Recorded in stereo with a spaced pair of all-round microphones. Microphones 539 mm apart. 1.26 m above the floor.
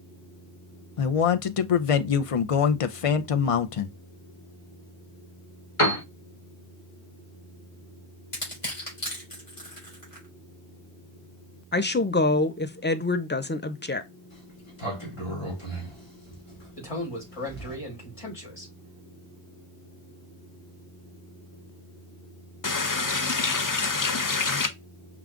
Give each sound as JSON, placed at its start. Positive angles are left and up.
{"t": 1.0, "sound": "a man speaking", "side_deg": 80, "distance_m": 0.6}
{"t": 5.8, "sound": "a piano", "side_deg": 80, "distance_m": 3.5}
{"t": 8.3, "sound": "crushing", "side_deg": 80, "distance_m": 4.0}
{"t": 11.7, "sound": "a woman speaking", "side_deg": 20, "distance_m": 0.6}
{"t": 14.3, "sound": "a sliding door", "side_deg": 65, "distance_m": 3.5}
{"t": 16.8, "sound": "a man speaking", "side_deg": 80, "distance_m": 4.5}
{"t": 22.6, "sound": "a running tap", "side_deg": 40, "distance_m": 0.6}